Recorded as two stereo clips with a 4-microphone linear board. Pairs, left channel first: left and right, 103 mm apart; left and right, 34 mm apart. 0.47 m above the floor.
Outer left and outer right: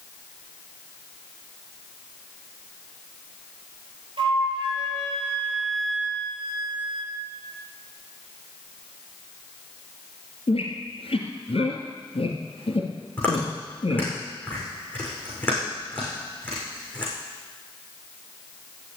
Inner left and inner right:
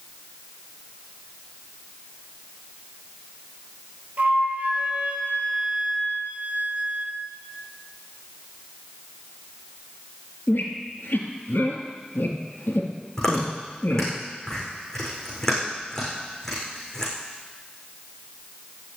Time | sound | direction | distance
4.2 | a flute | 55° right (ahead or behind) | 3 m
10.5 | a squeak | 75° left (ahead or behind) | 2.5 m
13.2 | chewing | 15° left (ahead or behind) | 7 m